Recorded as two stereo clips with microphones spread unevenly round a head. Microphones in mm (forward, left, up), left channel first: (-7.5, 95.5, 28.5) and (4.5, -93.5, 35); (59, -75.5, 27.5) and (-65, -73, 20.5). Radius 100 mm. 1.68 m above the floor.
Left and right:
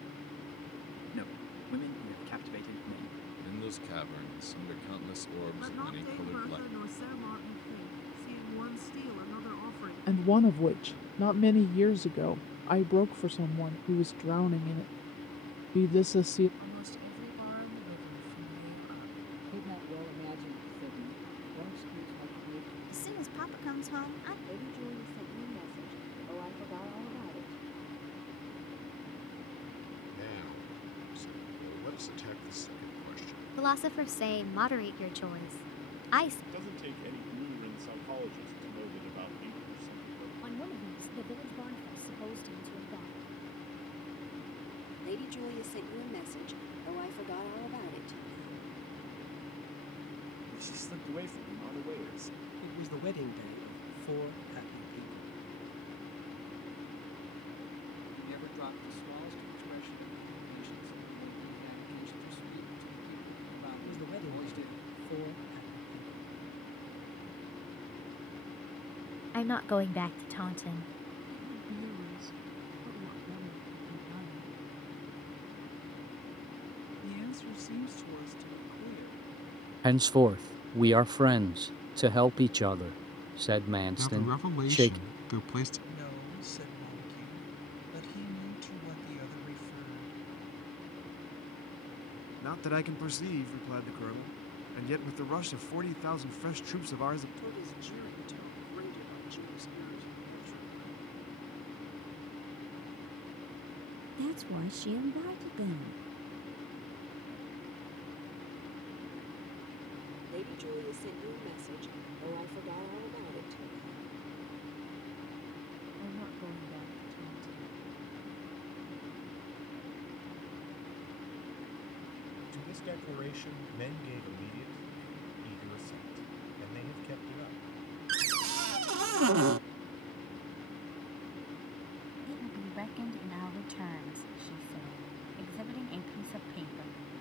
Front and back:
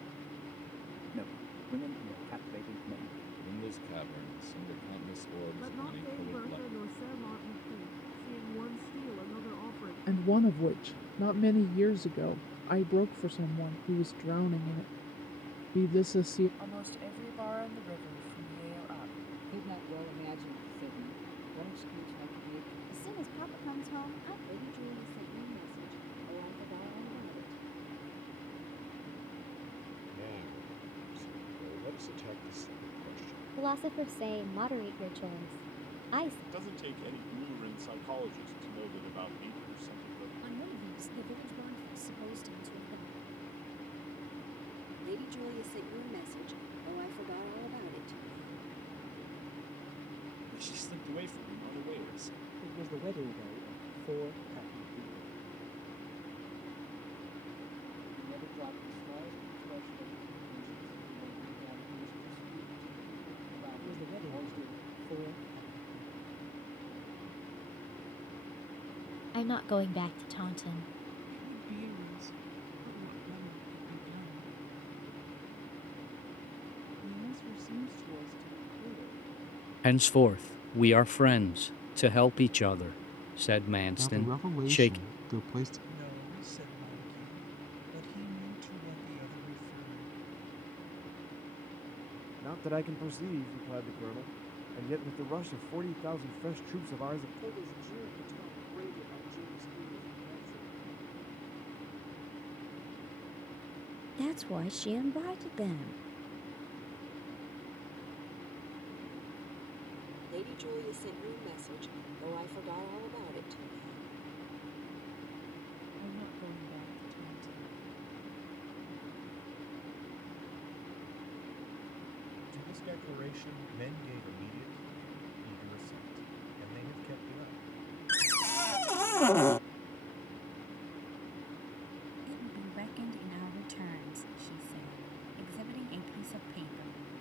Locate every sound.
1.1 s a man speaking: 100° left
3.4 s a man speaking: 55° left
5.6 s a woman speaking: 80° left
10.1 s a woman speaking: 35° left
16.6 s a woman speaking: 105° right
19.3 s a man speaking: 145° right
22.9 s a woman speaking: 65° left
24.5 s a woman speaking: 170° right
30.1 s a man speaking: 120° left
33.6 s a woman speaking: 110° left
36.5 s a man speaking: 140° right
40.4 s a woman speaking: 175° left
45.0 s a woman speaking: 145° left
50.5 s a man speaking: 165° right
52.6 s a man speaking: 105° left
58.1 s a man speaking: 105° left
63.7 s a man speaking: 125° left
69.3 s a woman speaking: 15° left
71.3 s a woman speaking: 155° right
77.0 s a woman speaking: 110° left
79.8 s a man speaking: 15° right
84.0 s a man speaking: 105° left
85.9 s a woman speaking: 135° left
92.4 s a man speaking: 100° left
97.4 s a woman speaking: 105° left
104.2 s a woman speaking: 95° right
110.3 s a woman speaking: 145° right
116.0 s a woman speaking: 155° right
122.5 s a man speaking: 145° left
128.1 s a cupboard door: 70° right
132.3 s a woman speaking: 170° right